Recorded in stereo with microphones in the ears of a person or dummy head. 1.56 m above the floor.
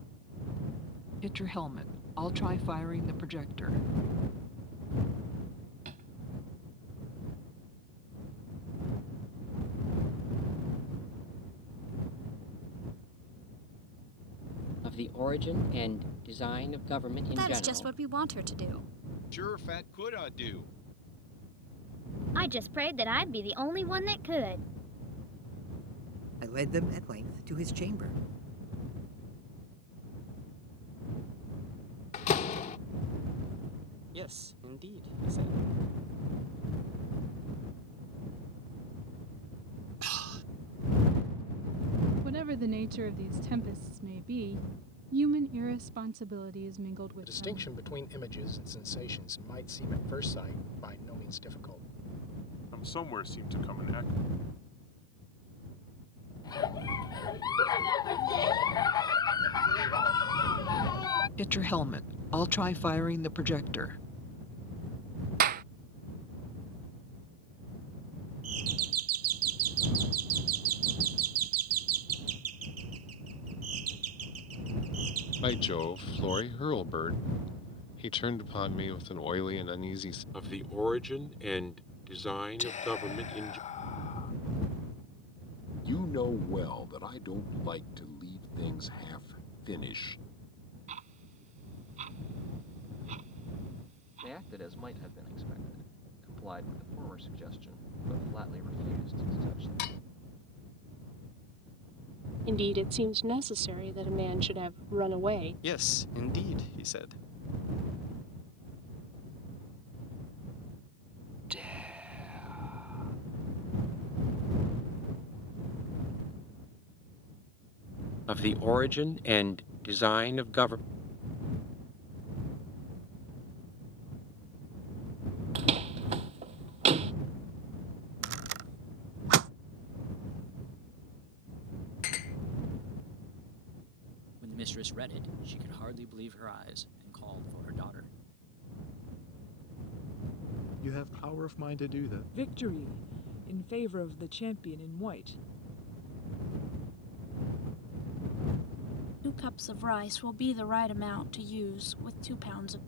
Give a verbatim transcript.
Hit your helmet. I'll try firing the projector. Of the origin and design of government in general. That's just what we want her to do. Sure, Fat could I do. I just prayed that I'd be the only one that could. I led them at length to his chamber. Yes, indeed, I said. Whatever the nature of these tempests may be, human irresponsibility is mingled with them. The distinction between images and sensations might seem at first sight by no means difficult. From somewhere seemed to come an echo. Get your helmet. I'll try firing the projector. By Jove, Florrie Hurlbird. He turned upon me with an oily and uneasy of the origin and design of government in... You know well that I don't like to leave things half-finished. They acted as might have been expected, complied with the former suggestion, but flatly refused to touch them. Indeed, it seems necessary that a man should have run away. Yes, indeed, he said. Of the origin and design of government. When the mistress read it, she could hardly believe her eyes and called for her daughter. You have power of mind to do that. Victory in favor of the champion in white. Two cups of rice will be the right amount to use with two pounds of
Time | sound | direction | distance
1.2 | a woman speaking | centre (ahead or behind) | ?
5.8 | a drawer | 40° right (ahead or behind) | ?
14.8 | a man speaking | 35° left (ahead or behind) | ?
17.3 | a woman speaking | 75° right (ahead or behind) | ?
19.3 | a man speaking | 55° left (ahead or behind) | ?
22.4 | a woman speaking | 10° right (ahead or behind) | ?
26.4 | a man speaking | 45° right (ahead or behind) | ?
32.1 | a door slam | 40° left (ahead or behind) | ?
34.1 | a man speaking | 30° right (ahead or behind) | ?
40.0 | breathing | 85° right | ?
42.2 | a woman speaking | 50° right (ahead or behind) | ?
47.2 | a man speaking | 20° left (ahead or behind) | ?
52.7 | a man speaking | 25° left (ahead or behind) | ?
56.4 | a giggle | 20° left (ahead or behind) | ?
61.4 | a woman speaking | 15° left (ahead or behind) | ?
65.4 | a clap | 50° right (ahead or behind) | ?
68.4 | a doorbell | 80° right | ?
75.4 | a man speaking | 30° left (ahead or behind) | ?
80.3 | a man speaking | 5° left (ahead or behind) | ?
82.6 | whispering | 35° left (ahead or behind) | ?
85.8 | a man speaking | 25° left (ahead or behind) | ?
90.9 | ticking | 40° right (ahead or behind) | ?
94.2 | a man speaking | centre (ahead or behind) | ?
99.8 | dishes clattering | 65° left (ahead or behind) | ?
102.5 | a woman speaking | 30° right (ahead or behind) | ?
105.6 | a man speaking | 75° left (ahead or behind) | ?
111.5 | whispering | 5° right (ahead or behind) | ?
118.3 | a man speaking | 15° left (ahead or behind) | ?
125.5 | a door slam | 35° right (ahead or behind) | ?
128.2 | a rattle | 60° right (ahead or behind) | ?
132.0 | a clink | 35° left (ahead or behind) | ?
134.4 | a man speaking | 65° right (ahead or behind) | ?
140.8 | a man speaking | 85° left | ?
142.3 | a woman speaking | 35° left (ahead or behind) | ?
149.2 | a woman speaking | 85° left | ?